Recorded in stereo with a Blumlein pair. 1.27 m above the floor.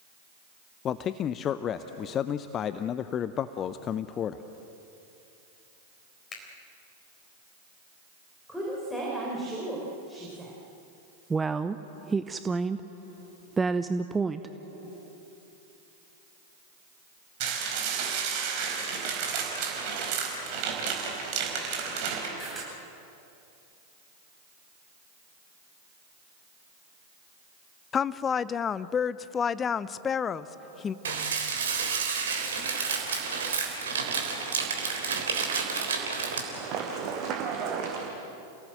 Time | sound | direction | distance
0.8 | a man speaking | 30° left | 0.6 m
6.3 | a finger snap | 25° left | 4 m
8.5 | a woman speaking | 5° left | 5 m
11.3 | a woman speaking | 10° right | 0.6 m
17.4 | dishes clattering | 45° right | 4.5 m
22.4 | a camera shutter | 15° right | 9.5 m
27.9 | a woman speaking | 25° left | 0.6 m
31.1 | dishes clattering | 65° right | 3.5 m
36.5 | running footsteps | 40° right | 4 m